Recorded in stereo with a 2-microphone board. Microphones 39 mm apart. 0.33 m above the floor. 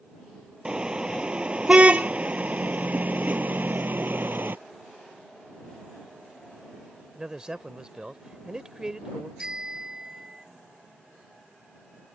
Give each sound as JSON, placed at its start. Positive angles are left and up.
{"t": 0.7, "sound": "a car horn", "side_deg": -20}
{"t": 7.2, "sound": "a man speaking", "side_deg": -20}
{"t": 9.4, "sound": "a bicycle bell", "side_deg": -15}